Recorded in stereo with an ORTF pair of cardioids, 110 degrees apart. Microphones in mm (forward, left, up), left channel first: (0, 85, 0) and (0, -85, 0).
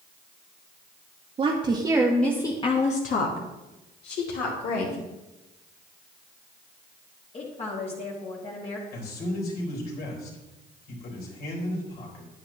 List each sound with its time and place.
1.4 s a woman speaking: 40° right, 1.5 m; by 5.0 s 80° left, 3.5 m
7.3 s a woman speaking: 40° left, 2.5 m
8.9 s a man speaking: 65° left, 4 m